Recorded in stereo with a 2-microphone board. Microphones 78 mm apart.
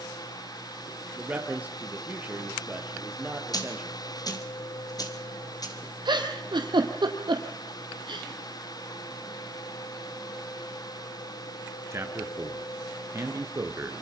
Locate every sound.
1.2 s a man speaking: 15° right (ahead or behind), 2 m
3.5 s a dropped coin: 50° left (ahead or behind), 3.5 m
6.0 s a giggle: 65° right (ahead or behind), 2.5 m
11.9 s a man speaking: 35° right (ahead or behind), 2.0 m